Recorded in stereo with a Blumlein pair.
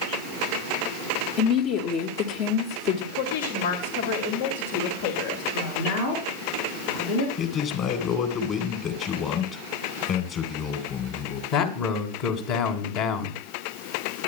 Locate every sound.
1.4 s a woman speaking: 40° left, 1.7 m
3.1 s a woman speaking: 60° left, 2.5 m
5.5 s a woman speaking: 65° left, 9 m
7.4 s a man speaking: 35° left, 3.5 m
11.5 s a man speaking: 40° left, 3 m